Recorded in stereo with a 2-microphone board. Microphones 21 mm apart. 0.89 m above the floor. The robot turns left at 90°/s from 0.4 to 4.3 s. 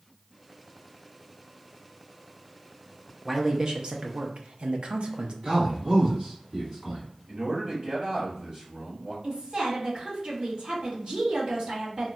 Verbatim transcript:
Wiley Bishop set to work, and the consequence... Golly, Moses, he exclaimed. In order to get out of this room, what... Instead of the comfortably tepid, genial ghost I have been...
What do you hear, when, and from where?
3.2 s a man speaking: 10° right, 0.5 m; by 5.3 s 105° right, 0.5 m
5.4 s a man speaking: 40° right (ahead or behind), 1.7 m
7.3 s a man speaking: 35° right (ahead or behind), 1.4 m
9.2 s a woman speaking: 45° right (ahead or behind), 1.8 m